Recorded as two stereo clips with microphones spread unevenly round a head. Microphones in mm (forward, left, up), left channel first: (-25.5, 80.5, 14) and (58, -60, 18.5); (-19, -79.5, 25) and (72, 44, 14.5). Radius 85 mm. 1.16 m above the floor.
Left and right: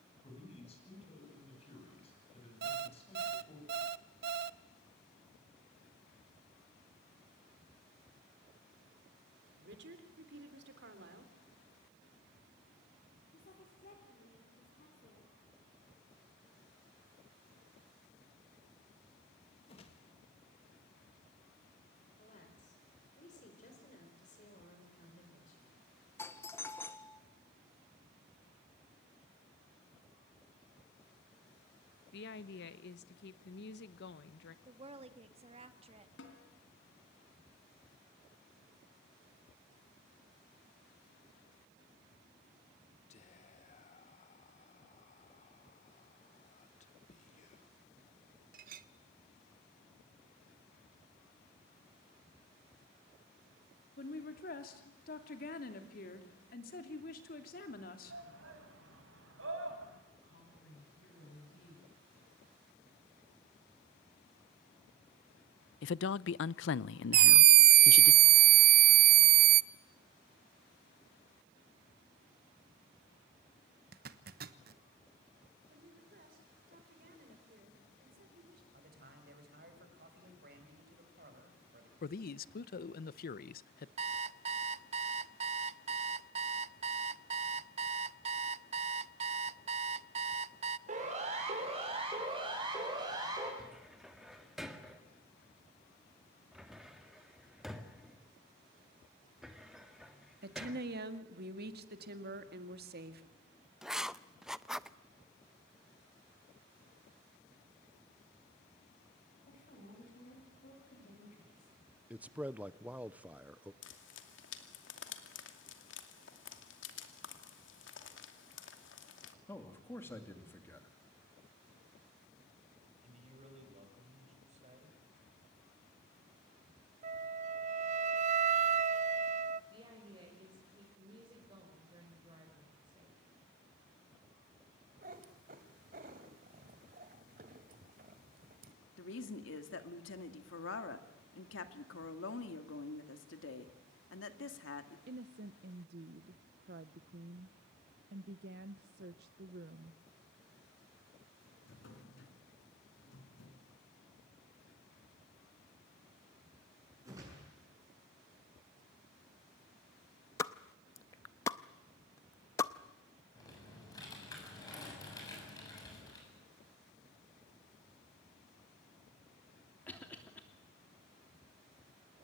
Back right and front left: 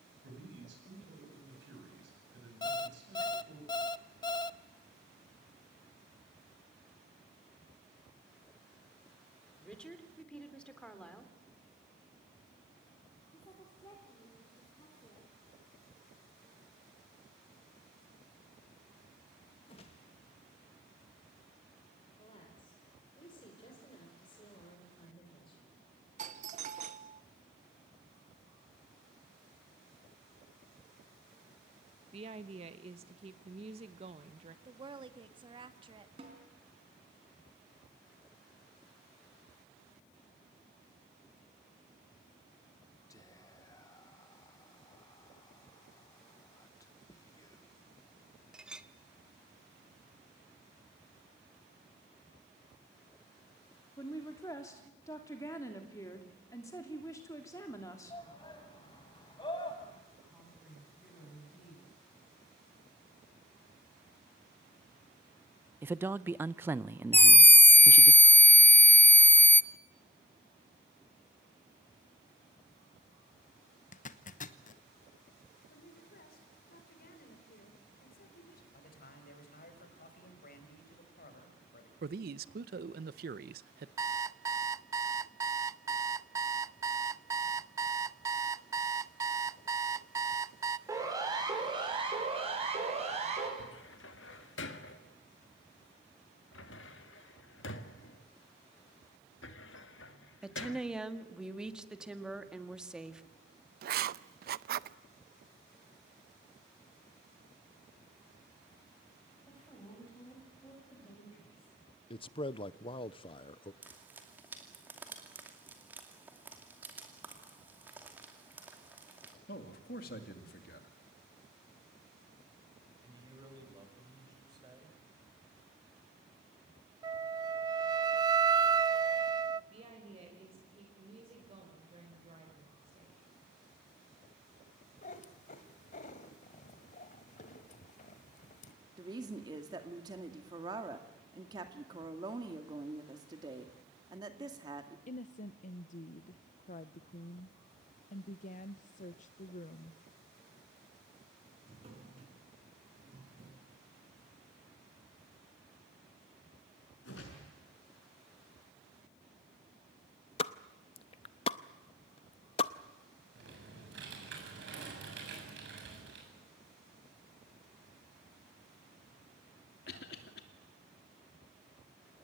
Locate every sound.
0.2 s a man speaking: 65° left, 9 m
2.6 s an alarm clock: 70° right, 0.6 m
9.6 s a woman speaking: 40° right, 3.5 m
13.3 s a woman speaking: 165° left, 4 m
19.7 s a whoosh: 175° left, 2 m
22.2 s a woman speaking: 170° left, 4.5 m
26.2 s a doorbell: 50° left, 1.6 m
32.1 s a woman speaking: 110° left, 1.2 m
34.6 s a woman speaking: 5° right, 1.8 m
36.2 s a snare drum: 115° left, 3.5 m
43.1 s whispering: 165° left, 1.3 m
48.5 s a clink: 30° right, 0.9 m
54.0 s a woman speaking: 160° left, 3 m
58.1 s a shout: 65° right, 6.5 m
60.2 s a woman speaking: 140° left, 8.5 m
65.8 s a man speaking: 130° left, 0.5 m
67.1 s a scream: 45° right, 0.6 m
73.9 s a zipper: 90° right, 1.2 m
75.7 s a woman speaking: 100° right, 4.5 m
78.7 s a man speaking: 100° right, 5 m
82.0 s a man speaking: 90° left, 0.7 m
84.0 s an alarm clock: 15° right, 0.6 m
90.9 s a siren: 15° right, 5.5 m; by 93.5 s 10° left, 8 m
93.6 s a cupboard door: 145° right, 1.7 m
100.4 s a woman speaking: 30° right, 1.8 m
103.8 s writing: 30° left, 0.6 m
109.5 s a woman speaking: 160° left, 7.5 m
112.1 s a man speaking: 135° right, 0.7 m
113.8 s frying: 135° left, 2.5 m
119.5 s a man speaking: 160° right, 2.5 m
123.0 s a man speaking: 10° right, 5.5 m
127.0 s a flute: 10° right, 0.5 m
129.7 s a woman speaking: straight ahead, 4.5 m
135.0 s a cat meowing: 95° right, 1.7 m
139.0 s a woman speaking: 120° left, 2 m
145.1 s a woman speaking: 85° right, 0.7 m
151.6 s a drawer: 115° left, 4 m
157.0 s a whoosh: 130° right, 7 m
160.4 s a pop: 170° right, 0.5 m
163.3 s typing on a keyboard: 50° left, 7.5 m
169.9 s a cough: 160° right, 3 m